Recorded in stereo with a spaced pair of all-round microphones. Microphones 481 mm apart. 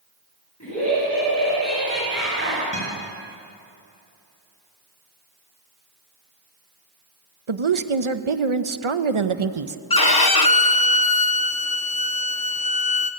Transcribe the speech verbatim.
The Blueskins are bigger and stronger than the Pinkies.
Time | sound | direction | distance
0.6 | laughter | 35° left (ahead or behind) | 8.5 m
2.7 | a guitar | 40° left (ahead or behind) | 7.5 m
7.5 | a woman speaking | 75° right (ahead or behind) | 1.0 m
9.9 | a violin | 45° left (ahead or behind) | 1.0 m